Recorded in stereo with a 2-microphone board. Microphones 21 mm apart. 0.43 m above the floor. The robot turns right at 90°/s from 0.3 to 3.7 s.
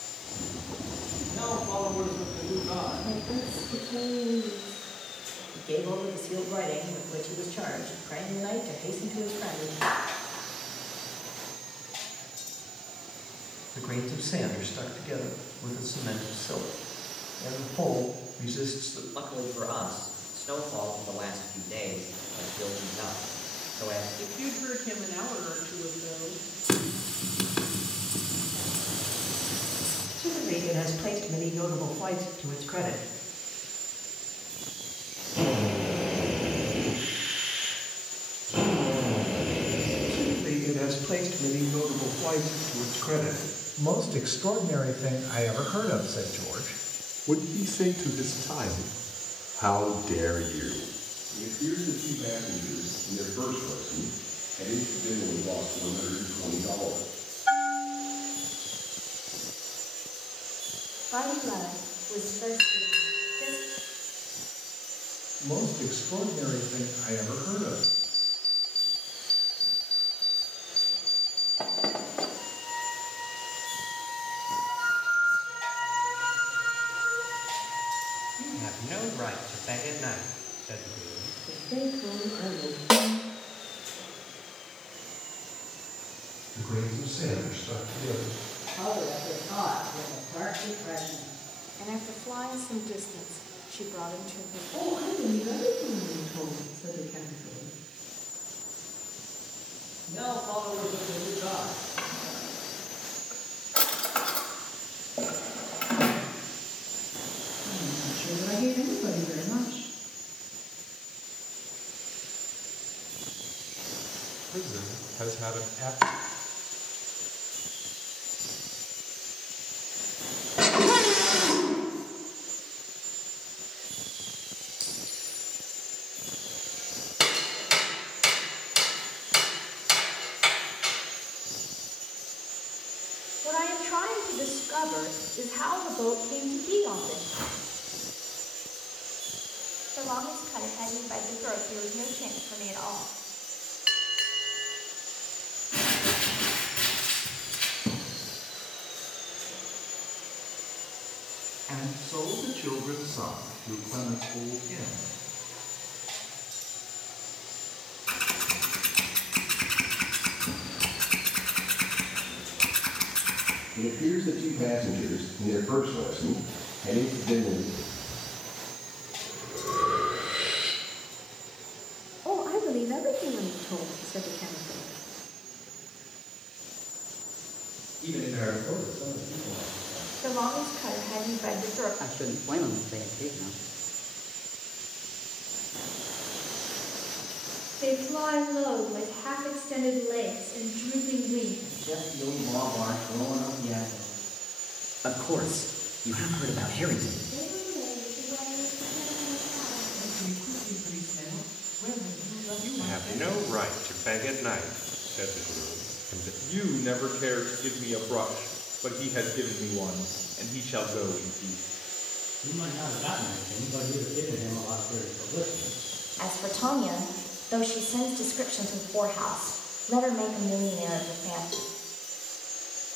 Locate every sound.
1.3 s a man speaking: 100° left, 3 m; by 4.0 s 40° right, 3 m
3.0 s a woman speaking: 120° right, 3.5 m; by 4.8 s 60° right, 3.5 m
5.5 s a man speaking: 50° left (ahead or behind), 2 m
9.8 s a clap: 10° left (ahead or behind), 2.5 m
13.8 s a man speaking: 60° left (ahead or behind), 2 m
19.1 s a man speaking: 15° right (ahead or behind), 1.5 m
24.2 s a woman speaking: 40° left (ahead or behind), 1.8 m
26.6 s a running tap: 25° left (ahead or behind), 0.7 m
30.2 s a man speaking: 5° left (ahead or behind), 1.3 m
35.3 s a drill: 50° right (ahead or behind), 4.5 m
40.1 s a man speaking: 5° left (ahead or behind), 2.0 m
43.8 s a man speaking: 30° right (ahead or behind), 0.9 m
47.3 s a man speaking: 20° left (ahead or behind), 0.8 m
51.3 s a man speaking: 25° right (ahead or behind), 3.5 m
57.5 s a bell: 65° right (ahead or behind), 0.9 m
61.1 s a woman speaking: 55° left (ahead or behind), 1.6 m
62.6 s a bell: 15° right (ahead or behind), 3 m
65.4 s a man speaking: 35° left (ahead or behind), 2.5 m
67.8 s an alarm clock: 35° left (ahead or behind), 0.6 m
72.4 s a flute: 50° right (ahead or behind), 4 m
78.4 s a man speaking: 50° left (ahead or behind), 1.7 m
81.5 s a woman speaking: 5° left (ahead or behind), 1.3 m
82.9 s a snare drum: 10° right (ahead or behind), 0.8 m
86.5 s a man speaking: 25° right (ahead or behind), 4.5 m
88.6 s a woman speaking: 45° right (ahead or behind), 4 m
91.8 s a woman speaking: 10° right (ahead or behind), 1.0 m
94.7 s a woman speaking: 55° left (ahead or behind), 2.5 m
100.1 s a man speaking: 55° right (ahead or behind), 5 m
102.0 s a drawer: 70° left (ahead or behind), 1.2 m
107.7 s a woman speaking: 20° right (ahead or behind), 3 m
114.5 s a man speaking: 25° right (ahead or behind), 0.8 m
116.0 s chopping: 35° left (ahead or behind), 0.8 m
120.6 s a scream: 25° right (ahead or behind), 1.6 m
124.8 s a clink: 50° right (ahead or behind), 2.5 m
127.2 s hammering: 25° right (ahead or behind), 0.9 m
133.4 s a woman speaking: 35° left (ahead or behind), 1.2 m
137.3 s a whoosh: 65° right (ahead or behind), 4 m
140.0 s a woman speaking: 15° left (ahead or behind), 1.0 m
143.9 s a bell: 70° right (ahead or behind), 1.9 m
145.7 s crumpling: 80° left, 1.9 m
151.7 s a man speaking: 50° right (ahead or behind), 3 m
158.1 s scissors: 35° left (ahead or behind), 1.0 m
163.8 s a man speaking: 60° right (ahead or behind), 3.5 m
167.7 s breathing: 40° right (ahead or behind), 1.7 m
172.2 s a woman speaking: 10° left (ahead or behind), 0.9 m
178.0 s a man speaking: 40° right (ahead or behind), 4.5 m
180.2 s a woman speaking: 5° right (ahead or behind), 1.5 m
182.0 s a man speaking: 25° right (ahead or behind), 0.8 m
187.8 s a woman speaking: 5° right (ahead or behind), 1.6 m
191.6 s a man speaking: 60° left (ahead or behind), 2 m
195.0 s a man speaking: 20° left (ahead or behind), 1.2 m
197.3 s a woman speaking: 55° right (ahead or behind), 4 m
199.9 s a man speaking: 55° left (ahead or behind), 3 m
202.6 s a man speaking: 5° left (ahead or behind), 1.0 m
206.4 s a man speaking: 20° left (ahead or behind), 0.8 m
212.4 s a man speaking: 65° right (ahead or behind), 4.5 m
216.2 s a woman speaking: 55° left (ahead or behind), 1.5 m
221.5 s a cowbell: 30° left (ahead or behind), 1.0 m